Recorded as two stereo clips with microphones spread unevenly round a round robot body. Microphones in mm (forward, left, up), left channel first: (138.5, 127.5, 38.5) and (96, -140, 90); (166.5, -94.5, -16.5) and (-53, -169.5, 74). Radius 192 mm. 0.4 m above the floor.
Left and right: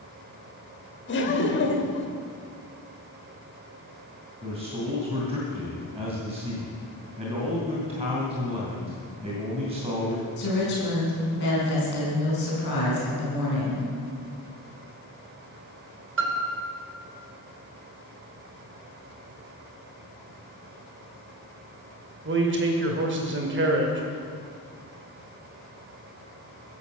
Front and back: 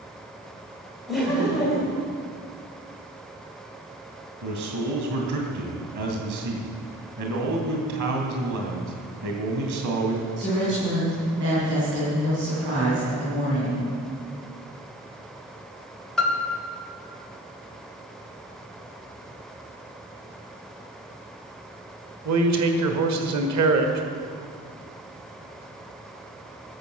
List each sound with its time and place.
1.1 s laughter: 90° left, 2 m
4.4 s a man speaking: 175° right, 3 m
10.4 s a woman speaking: 135° left, 5 m
16.2 s a piano: 55° right, 2.5 m
22.2 s a man speaking: 155° right, 1.9 m